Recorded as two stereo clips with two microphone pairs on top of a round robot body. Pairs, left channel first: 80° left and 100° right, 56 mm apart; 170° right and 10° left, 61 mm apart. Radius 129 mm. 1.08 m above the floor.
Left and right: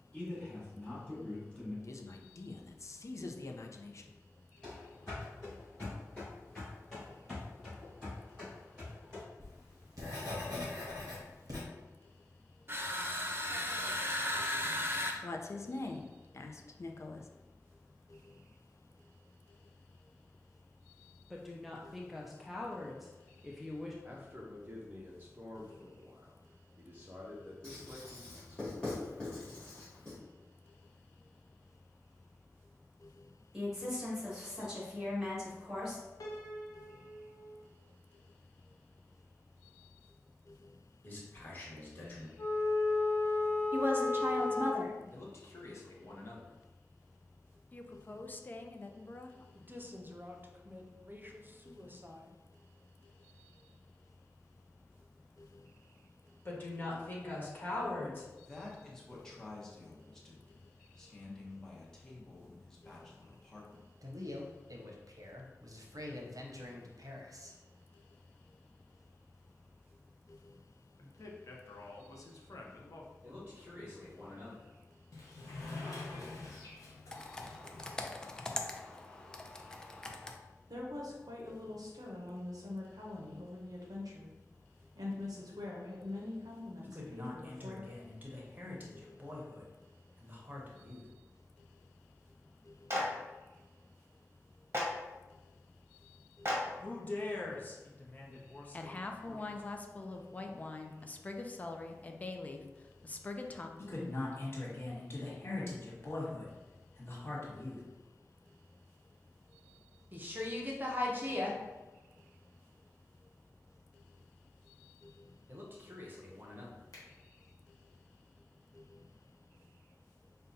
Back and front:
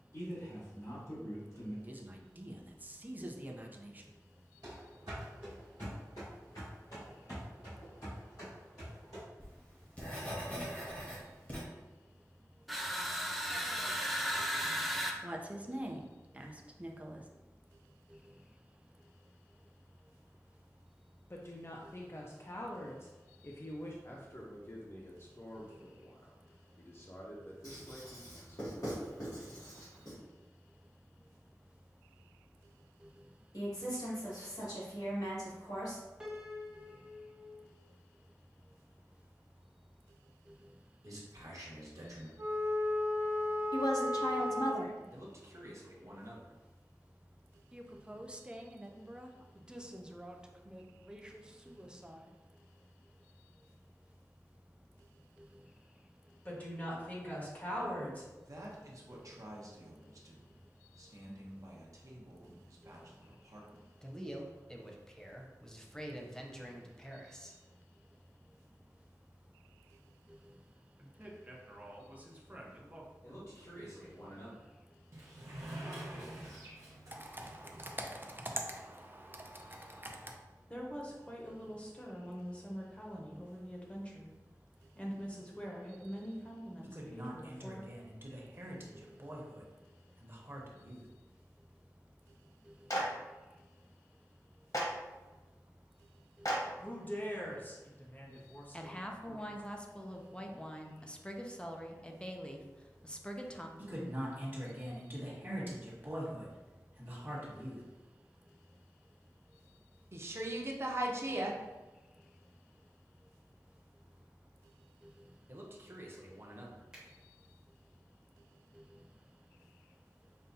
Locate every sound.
0.1 s a man speaking: 150° left, 1.8 m
1.8 s a man speaking: 70° left, 0.6 m
4.6 s running footsteps: 5° right, 1.4 m; by 9.2 s 170° left, 4 m
9.4 s writing: 100° right, 0.6 m
12.7 s crushing: 80° right, 0.6 m
15.2 s a woman speaking: 80° left, 0.6 m
21.3 s a woman speaking: 160° left, 0.5 m
24.0 s a man speaking: 155° right, 0.7 m
27.6 s writing: 160° left, 1.8 m
33.5 s a woman speaking: 175° left, 1.9 m
36.2 s a piano: 90° left, 0.5 m
41.0 s a man speaking: 35° left, 1.4 m
42.4 s a flute: 45° left, 0.5 m
43.7 s a woman speaking: 150° right, 0.6 m
45.1 s a man speaking: 55° left, 0.9 m
47.7 s a woman speaking: 80° left, 0.5 m
49.5 s a woman speaking: 55° right, 0.6 m
56.5 s a woman speaking: 130° left, 1.4 m
58.4 s a man speaking: 15° left, 0.9 m
64.0 s a man speaking: 90° right, 0.6 m
71.0 s a man speaking: 80° left, 0.8 m
73.2 s a man speaking: 165° right, 1.3 m
75.1 s a sliding door: 50° left, 0.6 m
77.1 s typing on a keyboard: 40° left, 0.6 m
80.7 s a woman speaking: 95° right, 0.5 m
86.8 s a man speaking: 35° right, 0.9 m
92.9 s a clap: 145° right, 0.9 m
96.8 s a man speaking: 130° left, 0.8 m
98.7 s a woman speaking: 120° left, 0.6 m
103.8 s a man speaking: 65° left, 1.4 m
110.1 s a woman speaking: 40° right, 0.5 m
115.5 s a man speaking: 40° right, 0.7 m
116.9 s a finger snap: 90° left, 1.1 m